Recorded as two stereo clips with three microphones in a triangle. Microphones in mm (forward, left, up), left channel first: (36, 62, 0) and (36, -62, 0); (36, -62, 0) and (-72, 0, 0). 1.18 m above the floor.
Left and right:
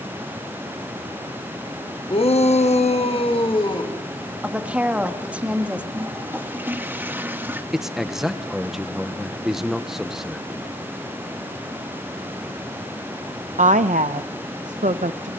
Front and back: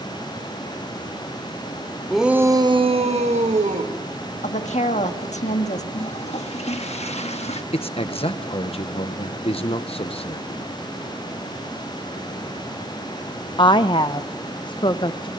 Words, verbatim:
Ooh. Of a carol at the tiendas. Its exact origin, however, is not so certain. I have, spoke up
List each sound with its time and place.
2.1 s a shout: 55° left, 1.0 m; by 3.9 s 140° left, 2.5 m
4.4 s a woman speaking: 10° right, 1.5 m
5.9 s a toilet flushing: 15° right, 0.8 m
7.7 s a man speaking: 5° right, 0.8 m
13.6 s a woman speaking: 80° right, 0.5 m